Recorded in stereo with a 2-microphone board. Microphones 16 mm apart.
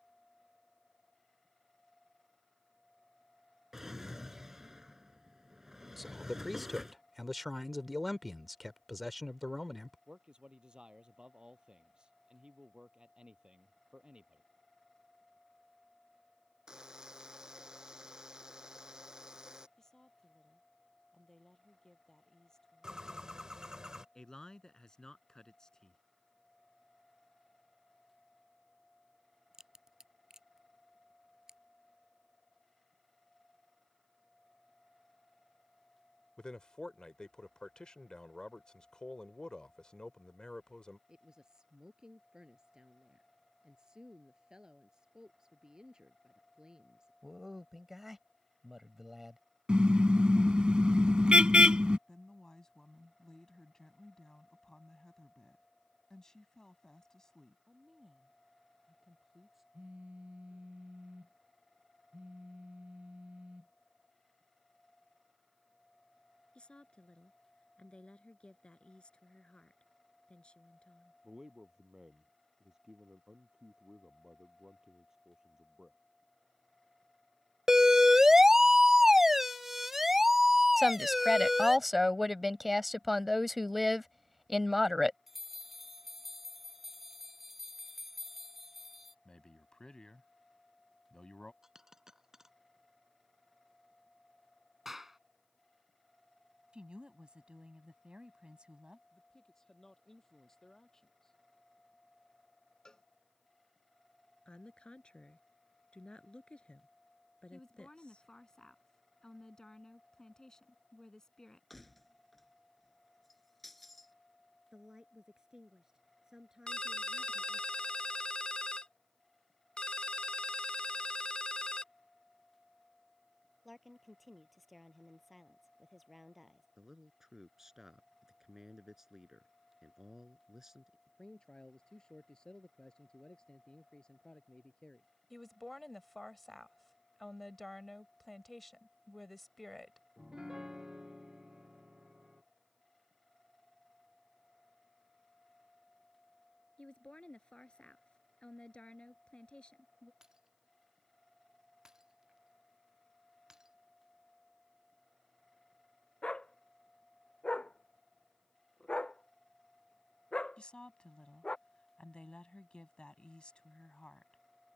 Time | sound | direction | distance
3.7 | a drawer | 20° right (ahead or behind) | ?
6.0 | a man speaking | 5° right (ahead or behind) | ?
10.1 | a man speaking | 60° right (ahead or behind) | ?
16.7 | a buzzer | 40° right (ahead or behind) | ?
19.8 | a woman speaking | 30° left (ahead or behind) | ?
22.8 | a bird | 45° right (ahead or behind) | ?
24.1 | a man speaking | 40° left (ahead or behind) | ?
29.5 | a crack | 35° right (ahead or behind) | ?
36.4 | a man speaking | 45° left (ahead or behind) | ?
41.1 | a woman speaking | 45° right (ahead or behind) | ?
47.2 | a man speaking | 15° right (ahead or behind) | ?
49.7 | a car horn | 65° right (ahead or behind) | ?
52.1 | a woman speaking | 35° left (ahead or behind) | ?
57.7 | a woman speaking | 10° right (ahead or behind) | ?
59.7 | a phone buzzing | 80° right | ?
66.5 | a woman speaking | 75° left (ahead or behind) | ?
71.2 | a man speaking | 30° right (ahead or behind) | ?
77.7 | a siren | 35° right (ahead or behind) | ?
80.8 | a woman speaking | 5° right (ahead or behind) | ?
85.3 | a bell | 20° right (ahead or behind) | ?
89.2 | a man speaking | 45° left (ahead or behind) | ?
91.6 | a dropped coin | 30° right (ahead or behind) | ?
94.8 | a clap | 15° right (ahead or behind) | ?
96.7 | a woman speaking | 70° right (ahead or behind) | ?
99.1 | a man speaking | 25° left (ahead or behind) | ?
102.8 | a cowbell | 40° left (ahead or behind) | ?
104.5 | a woman speaking | 75° left (ahead or behind) | ?
107.5 | a woman speaking | 35° left (ahead or behind) | ?
111.7 | keys jangling | 5° left (ahead or behind) | ?
114.7 | a woman speaking | 35° right (ahead or behind) | ?
116.7 | a ringtone | 65° left (ahead or behind) | ?
123.7 | a woman speaking | centre (ahead or behind) | ?
126.8 | a man speaking | 20° right (ahead or behind) | ?
131.1 | a man speaking | 50° left (ahead or behind) | ?
135.3 | a woman speaking | 5° left (ahead or behind) | ?
140.2 | a piano | 35° right (ahead or behind) | ?
146.8 | a woman speaking | 80° left | ?
150.2 | breaking glass | 35° right (ahead or behind) | ?
156.2 | a dog barking | 80° left | ?
160.6 | a woman speaking | 70° left (ahead or behind) | ?